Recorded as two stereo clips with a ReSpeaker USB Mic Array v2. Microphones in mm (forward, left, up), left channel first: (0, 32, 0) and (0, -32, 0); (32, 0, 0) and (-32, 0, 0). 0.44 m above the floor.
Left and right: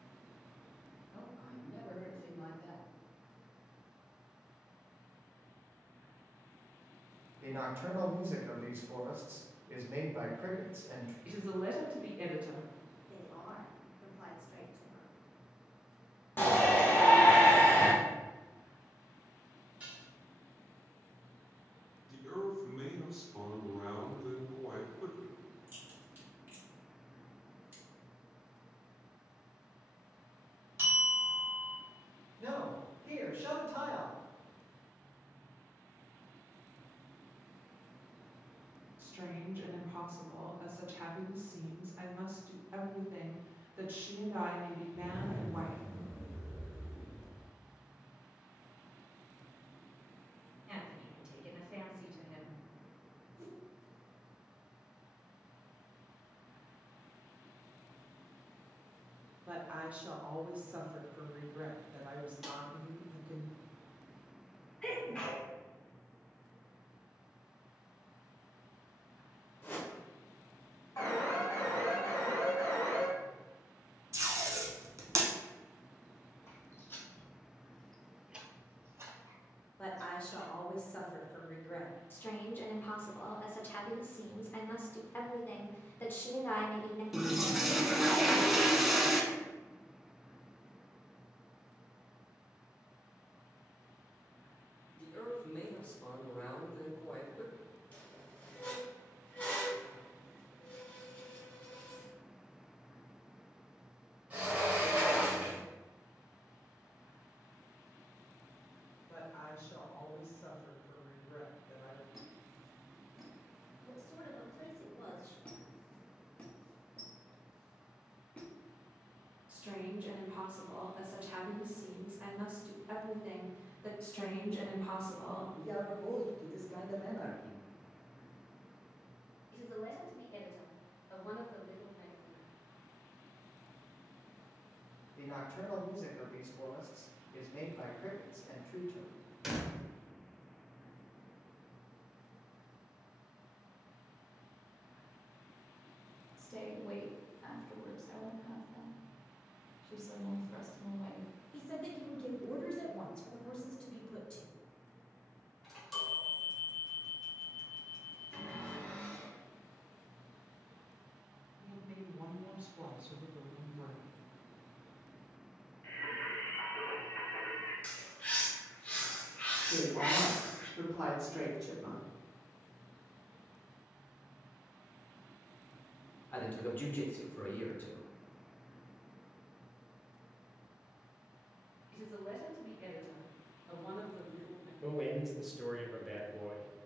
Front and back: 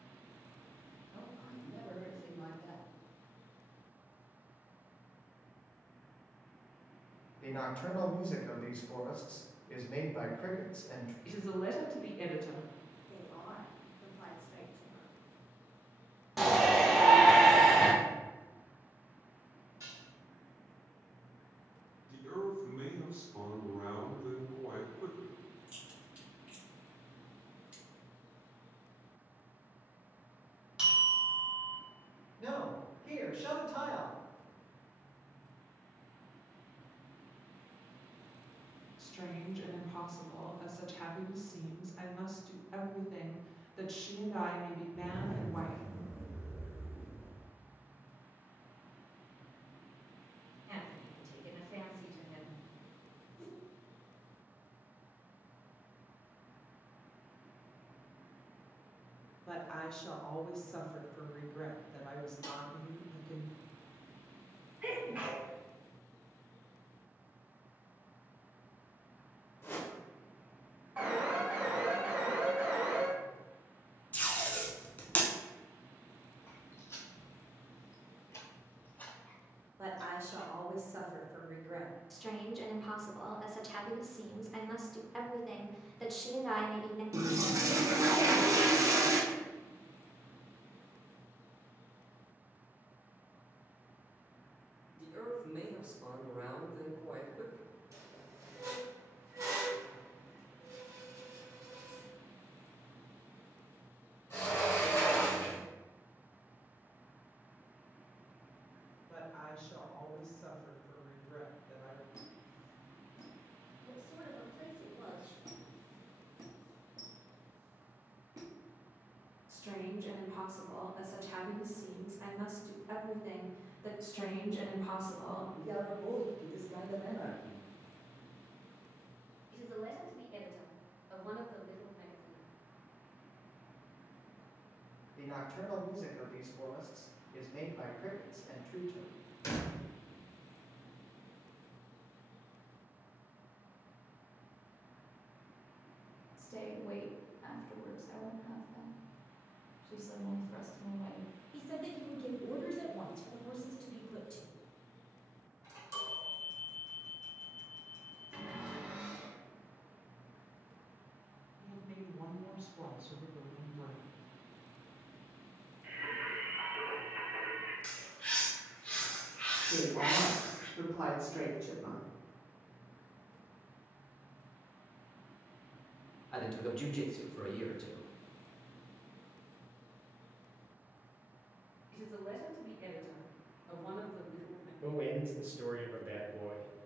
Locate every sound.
1.1 s a man speaking: 140° left, 1.6 m; by 2.9 s 20° left, 1.2 m
7.4 s a man speaking: 60° right, 1.0 m
11.2 s a woman speaking: 60° right, 0.9 m
13.1 s a woman speaking: 40° right, 1.8 m
16.4 s a shout: 95° left, 1.1 m
19.8 s dishes clattering: 155° right, 1.8 m
22.1 s a man speaking: 170° right, 1.2 m
25.7 s a crack: 125° right, 1.7 m
30.8 s a bell: 110° right, 1.7 m
32.4 s a man speaking: 115° right, 1.8 m
39.0 s a woman speaking: 85° right, 1.0 m
45.0 s a zipper: 140° right, 1.9 m
50.7 s a woman speaking: 160° right, 1.6 m
53.4 s a whoosh: 70° right, 1.0 m
59.5 s a woman speaking: 65° right, 0.8 m
62.4 s a snare drum: 5° right, 1.1 m
64.8 s a sneeze: 150° left, 0.8 m
69.6 s a whoosh: 45° left, 0.8 m
71.0 s an alarm: 120° left, 1.5 m
74.1 s tape being pulled: 60° right, 0.8 m
76.5 s footsteps: 50° left, 1.3 m; by 80.5 s 90° right, 1.4 m
79.8 s a woman speaking: 155° left, 1.1 m
82.1 s a woman speaking: 90° left, 0.8 m
87.1 s a toilet flushing: 175° right, 0.5 m
95.0 s a man speaking: 140° left, 1.3 m
97.9 s a squeak: 155° left, 1.3 m
104.3 s a sliding door: 30° right, 1.6 m
109.1 s a woman speaking: 70° left, 1.6 m
112.1 s a squeak: 5° left, 1.0 m
113.8 s a woman speaking: 120° left, 1.9 m
115.5 s a squeak: 160° left, 1.0 m
119.5 s a woman speaking: 150° right, 1.5 m
124.0 s a woman speaking: 35° left, 1.6 m
125.5 s a man speaking: 175° left, 1.4 m
129.5 s a woman speaking: 115° left, 1.7 m
135.2 s a man speaking: 70° left, 0.9 m
139.4 s a door slam: 5° right, 0.8 m
146.4 s a woman speaking: 10° left, 1.3 m
151.5 s a woman speaking: 50° left, 1.1 m
155.6 s a chime: straight behind, 1.5 m
158.3 s a cupboard door: 140° left, 1.1 m
161.6 s a woman speaking: 140° right, 1.0 m
165.8 s singing: 125° left, 1.4 m
167.8 s a bird: 50° left, 0.6 m
169.7 s a woman speaking: 160° right, 1.4 m
176.3 s a man speaking: 70° left, 0.9 m
181.9 s a woman speaking: 140° right, 1.7 m
184.8 s a man speaking: 170° right, 0.9 m